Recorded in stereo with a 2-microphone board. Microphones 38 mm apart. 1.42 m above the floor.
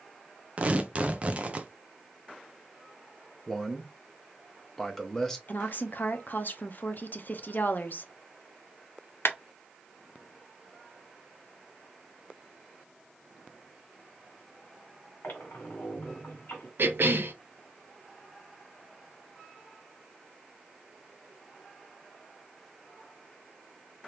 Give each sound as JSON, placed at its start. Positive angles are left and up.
{"t": 0.6, "sound": "tearing paper", "side_deg": -35, "distance_m": 0.6}
{"t": 3.5, "sound": "a man speaking", "side_deg": 10, "distance_m": 0.7}
{"t": 5.5, "sound": "a woman speaking", "side_deg": 50, "distance_m": 0.7}
{"t": 9.2, "sound": "a clap", "side_deg": 80, "distance_m": 0.5}
{"t": 15.2, "sound": "a squeak", "side_deg": 65, "distance_m": 1.9}
{"t": 16.8, "sound": "a cough", "side_deg": -65, "distance_m": 0.8}